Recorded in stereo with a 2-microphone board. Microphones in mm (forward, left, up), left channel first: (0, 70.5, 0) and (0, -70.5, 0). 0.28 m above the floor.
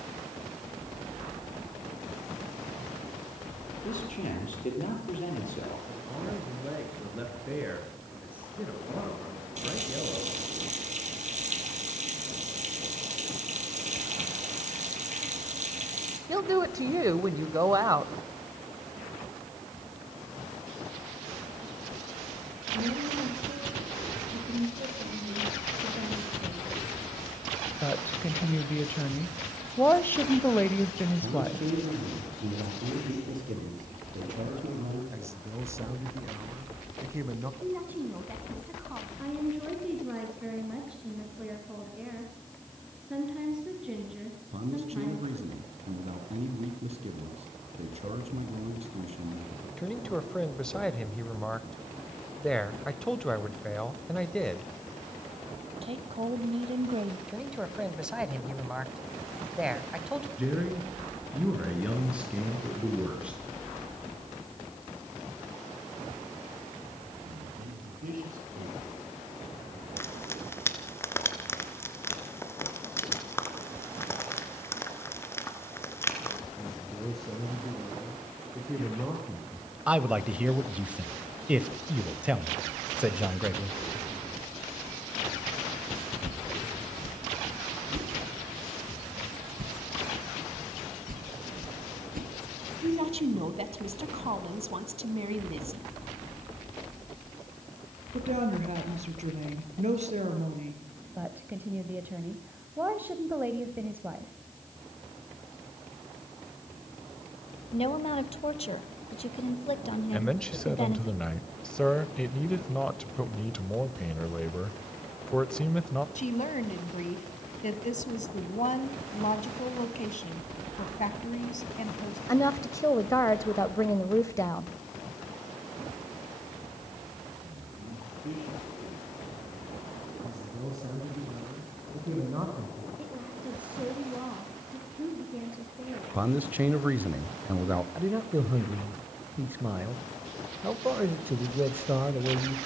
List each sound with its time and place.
3.8 s a man speaking: 60° left (ahead or behind), 8 m
5.9 s a man speaking: 10° right (ahead or behind), 5 m
9.6 s a running tap: 55° right (ahead or behind), 4.5 m
16.3 s a woman speaking: 25° right (ahead or behind), 1.1 m
22.7 s a woman speaking: 65° right (ahead or behind), 7.5 m
27.8 s a woman speaking: 15° left (ahead or behind), 1.2 m
31.2 s a man speaking: 65° right (ahead or behind), 8 m
35.1 s a man speaking: 20° right (ahead or behind), 1.8 m
37.6 s a woman speaking: 15° right (ahead or behind), 2.5 m
39.2 s a woman speaking: 5° right (ahead or behind), 4.5 m
44.5 s a man speaking: 50° right (ahead or behind), 4 m
49.8 s a man speaking: 5° left (ahead or behind), 1.1 m
55.8 s a woman speaking: 45° right (ahead or behind), 1.5 m
57.3 s a man speaking: 5° right (ahead or behind), 1.8 m
60.4 s a man speaking: 10° right (ahead or behind), 4 m
67.2 s a man speaking: 70° right (ahead or behind), 7.5 m
70.0 s frying: 15° left (ahead or behind), 2.5 m
76.6 s a man speaking: centre (ahead or behind), 4 m
79.9 s a man speaking: 10° right (ahead or behind), 1.1 m
86.2 s a whoosh: 80° right, 3 m
92.8 s a woman speaking: 45° right (ahead or behind), 2 m
98.1 s a woman speaking: 55° right (ahead or behind), 4 m
101.2 s a woman speaking: 15° right (ahead or behind), 1.5 m
107.7 s a woman speaking: 45° left (ahead or behind), 1.3 m
110.1 s a man speaking: 5° left (ahead or behind), 0.9 m
116.2 s a woman speaking: 60° left (ahead or behind), 1.8 m
122.3 s a woman speaking: 20° left (ahead or behind), 0.9 m
127.4 s a man speaking: 45° right (ahead or behind), 8.5 m
130.2 s a man speaking: 25° right (ahead or behind), 3.5 m
133.0 s a woman speaking: 10° right (ahead or behind), 4.5 m
136.1 s a man speaking: 10° right (ahead or behind), 0.9 m
137.9 s a man speaking: 15° right (ahead or behind), 1.2 m